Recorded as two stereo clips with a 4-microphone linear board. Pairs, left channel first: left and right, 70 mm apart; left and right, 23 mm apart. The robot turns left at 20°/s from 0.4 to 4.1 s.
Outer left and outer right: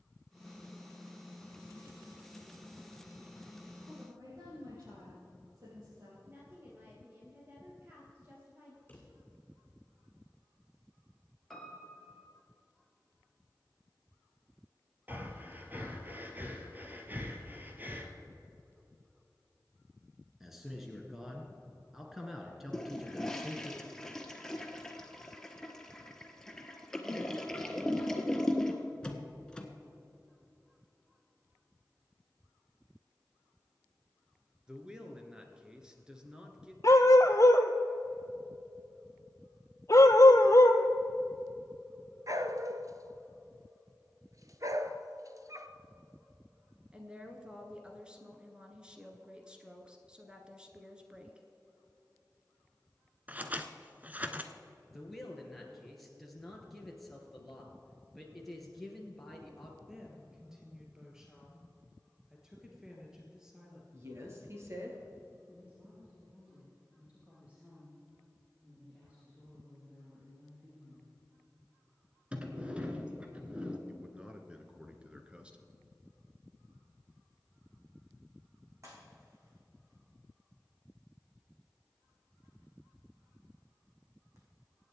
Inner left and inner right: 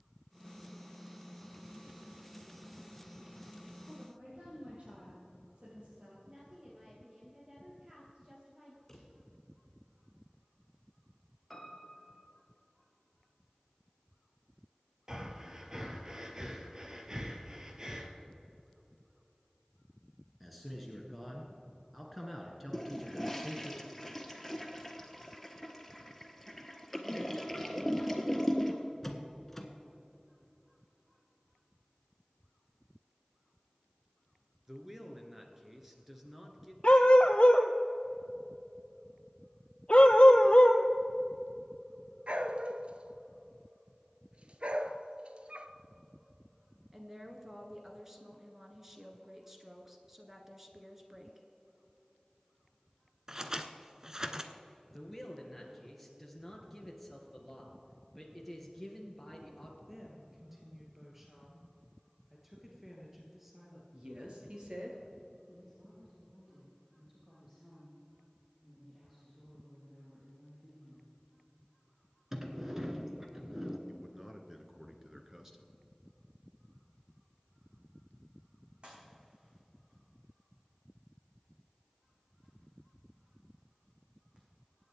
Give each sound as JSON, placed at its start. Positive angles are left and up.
{"t": 3.9, "sound": "a woman speaking", "side_deg": -65, "distance_m": 4.5}
{"t": 6.3, "sound": "a woman speaking", "side_deg": -35, "distance_m": 3.0}
{"t": 8.9, "sound": "a drawer", "side_deg": 20, "distance_m": 3.0}
{"t": 11.5, "sound": "a piano", "side_deg": 5, "distance_m": 2.0}
{"t": 15.1, "sound": "breathing", "side_deg": -25, "distance_m": 1.5}
{"t": 20.4, "sound": "a man speaking", "side_deg": -5, "distance_m": 1.5}
{"t": 22.7, "sound": "a toilet flushing", "side_deg": 10, "distance_m": 1.3}
{"t": 29.0, "sound": "a door slam", "side_deg": 15, "distance_m": 1.3}
{"t": 34.7, "sound": "a man speaking", "side_deg": -10, "distance_m": 1.7}
{"t": 36.8, "sound": "a dog barking", "side_deg": 50, "distance_m": 1.0}
{"t": 42.3, "sound": "a dog barking", "side_deg": -55, "distance_m": 0.8}
{"t": 46.9, "sound": "a woman speaking", "side_deg": -15, "distance_m": 1.6}
{"t": 53.3, "sound": "scissors", "side_deg": -25, "distance_m": 0.8}
{"t": 54.9, "sound": "a man speaking", "side_deg": 0, "distance_m": 2.5}
{"t": 59.9, "sound": "a woman speaking", "side_deg": -10, "distance_m": 2.5}
{"t": 63.9, "sound": "a woman speaking", "side_deg": -40, "distance_m": 2.5}
{"t": 65.5, "sound": "a woman speaking", "side_deg": -15, "distance_m": 4.5}
{"t": 72.3, "sound": "a sliding door", "side_deg": -15, "distance_m": 1.4}
{"t": 73.9, "sound": "a man speaking", "side_deg": -15, "distance_m": 1.3}
{"t": 78.8, "sound": "a pop", "side_deg": -50, "distance_m": 4.0}